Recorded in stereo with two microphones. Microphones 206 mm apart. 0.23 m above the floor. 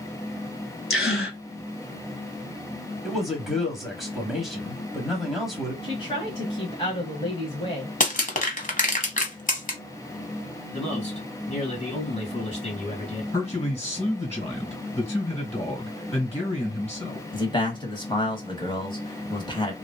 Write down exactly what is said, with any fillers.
It was a girl's exclamation, but nothing else would have... She tried to keep out of the lady's way. The most, nearly the only foolish thing you ever did. Hercules slew the giant, the two-headed dog, and Geryon himself. As he basked in the smiles of the girls and was patted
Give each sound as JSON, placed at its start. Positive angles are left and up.
{"t": 0.9, "sound": "a gasp", "side_deg": 80, "distance_m": 0.8}
{"t": 3.0, "sound": "a man speaking", "side_deg": 0, "distance_m": 1.3}
{"t": 5.8, "sound": "a woman speaking", "side_deg": 25, "distance_m": 1.2}
{"t": 8.0, "sound": "crushing", "side_deg": 40, "distance_m": 0.9}
{"t": 10.7, "sound": "a man speaking", "side_deg": 35, "distance_m": 1.9}
{"t": 13.3, "sound": "a man speaking", "side_deg": 30, "distance_m": 2.0}
{"t": 17.3, "sound": "a man speaking", "side_deg": 25, "distance_m": 1.1}